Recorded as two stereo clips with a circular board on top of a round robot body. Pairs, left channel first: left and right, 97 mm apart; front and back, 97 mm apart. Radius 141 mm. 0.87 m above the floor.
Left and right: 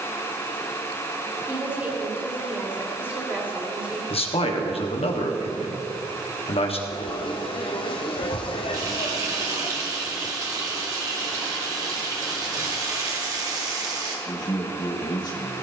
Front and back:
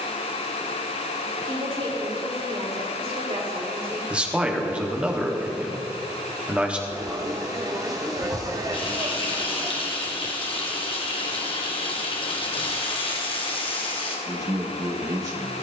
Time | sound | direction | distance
1.5 | a woman speaking | 160° right | 4.5 m
4.1 | a man speaking | 100° left | 1.7 m
6.9 | frying | 125° left | 0.8 m
8.7 | frying | 35° right | 1.7 m
14.3 | a man speaking | 130° left | 2 m